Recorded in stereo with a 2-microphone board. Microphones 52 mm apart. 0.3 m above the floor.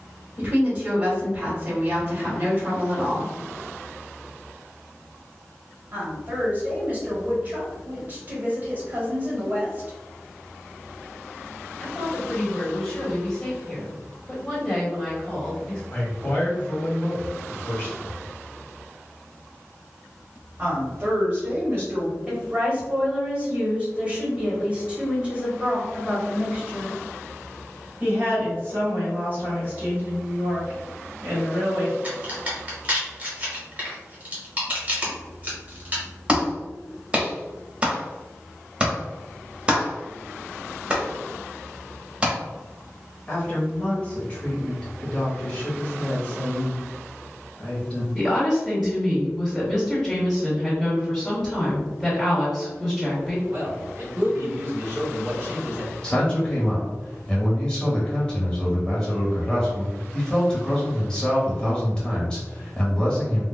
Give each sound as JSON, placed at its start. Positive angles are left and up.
{"t": 0.4, "sound": "a woman speaking", "side_deg": -25, "distance_m": 1.4}
{"t": 5.9, "sound": "a woman speaking", "side_deg": -30, "distance_m": 1.3}
{"t": 11.8, "sound": "a woman speaking", "side_deg": 15, "distance_m": 1.4}
{"t": 15.9, "sound": "a man speaking", "side_deg": 45, "distance_m": 1.5}
{"t": 20.6, "sound": "a woman speaking", "side_deg": -30, "distance_m": 1.2}
{"t": 22.3, "sound": "a woman speaking", "side_deg": -25, "distance_m": 1.2}
{"t": 28.0, "sound": "a woman speaking", "side_deg": -30, "distance_m": 1.9}
{"t": 32.0, "sound": "a crack", "side_deg": -30, "distance_m": 1.1}
{"t": 36.3, "sound": "a clap", "side_deg": -20, "distance_m": 0.9}
{"t": 43.3, "sound": "a woman speaking", "side_deg": 20, "distance_m": 0.9}
{"t": 48.1, "sound": "a woman speaking", "side_deg": 5, "distance_m": 1.7}
{"t": 53.5, "sound": "a man speaking", "side_deg": -35, "distance_m": 1.3}
{"t": 56.0, "sound": "a man speaking", "side_deg": 15, "distance_m": 1.1}